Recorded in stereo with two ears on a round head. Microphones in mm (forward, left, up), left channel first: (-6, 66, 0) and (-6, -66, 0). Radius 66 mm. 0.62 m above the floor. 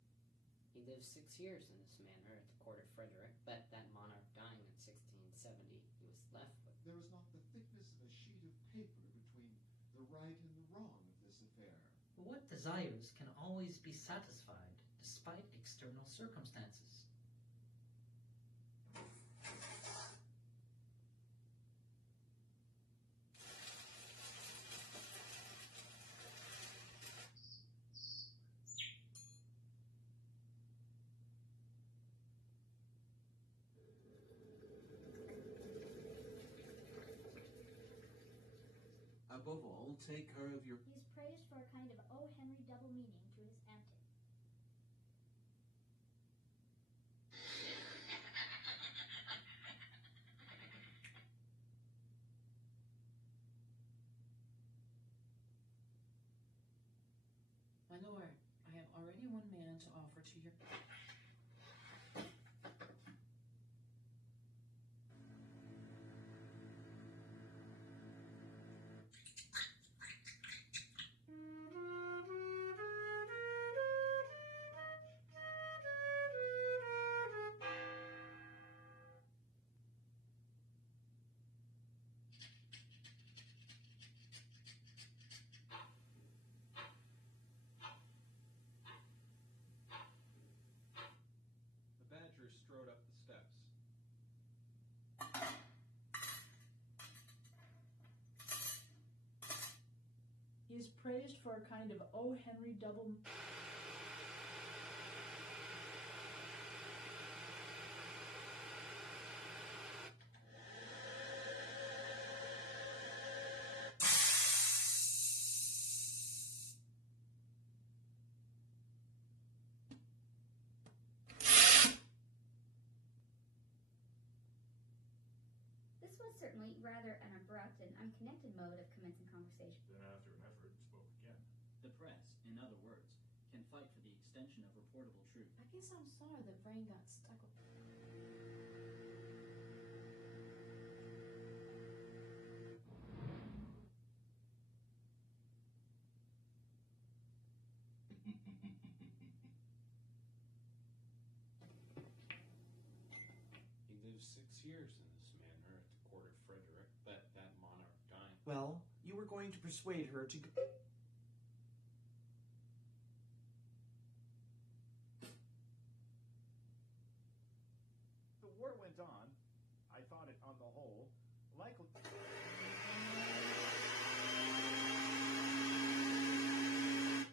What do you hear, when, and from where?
0.7 s a man speaking: 35° left (ahead or behind), 1.1 m
6.8 s a man speaking: 30° left (ahead or behind), 1.4 m
12.2 s a man speaking: 65° left (ahead or behind), 1.5 m
18.9 s crushing: 40° left (ahead or behind), 3 m
23.3 s crumpling: 45° left (ahead or behind), 2.5 m
27.4 s a bird: 25° left (ahead or behind), 3 m
29.1 s a chime: 35° left (ahead or behind), 1.4 m
33.7 s boiling: 25° left (ahead or behind), 2.5 m
39.3 s a man speaking: 25° left (ahead or behind), 1.4 m
40.9 s a woman speaking: 35° left (ahead or behind), 0.8 m
47.3 s laughter: 5° left (ahead or behind), 2.0 m
51.0 s a finger snap: 5° left (ahead or behind), 0.9 m
57.9 s a woman speaking: 15° left (ahead or behind), 3 m
60.6 s a squeak: 45° left (ahead or behind), 2.5 m
65.1 s a microwave: 15° left (ahead or behind), 0.7 m
69.1 s chewing: 50° left (ahead or behind), 2.5 m
71.3 s a flute: 50° right (ahead or behind), 0.8 m
77.6 s a bell: 35° left (ahead or behind), 2.5 m
82.3 s a rattle: 35° left (ahead or behind), 1.4 m
85.7 s ticking: 40° left (ahead or behind), 1.5 m
92.0 s a man speaking: centre (ahead or behind), 1.1 m
95.2 s dishes clattering: 10° left (ahead or behind), 0.5 m
100.7 s a woman speaking: 35° left (ahead or behind), 0.9 m
103.2 s boiling: 5° right (ahead or behind), 0.5 m
110.2 s a hair dryer: 55° left (ahead or behind), 2 m
114.0 s a hiss: 15° left (ahead or behind), 1.6 m
119.9 s a splash: 50° right (ahead or behind), 0.5 m
126.0 s a woman speaking: 30° left (ahead or behind), 2.5 m
129.9 s a man speaking: 10° left (ahead or behind), 2 m
131.8 s a man speaking: 15° left (ahead or behind), 2.5 m
135.6 s a woman speaking: 45° left (ahead or behind), 2.5 m
137.6 s a microwave: 50° left (ahead or behind), 1.9 m
142.8 s a whoosh: 15° left (ahead or behind), 2.5 m
148.1 s laughter: 15° left (ahead or behind), 1.8 m
151.6 s a microwave: 30° left (ahead or behind), 0.5 m
153.9 s a man speaking: 40° right (ahead or behind), 1.1 m
158.5 s a man speaking: 15° right (ahead or behind), 0.6 m
160.6 s a cowbell: 15° left (ahead or behind), 1.3 m
165.2 s a snare drum: 50° right (ahead or behind), 1.4 m
168.4 s a man speaking: 15° left (ahead or behind), 0.5 m
171.9 s a blender: 25° left (ahead or behind), 0.9 m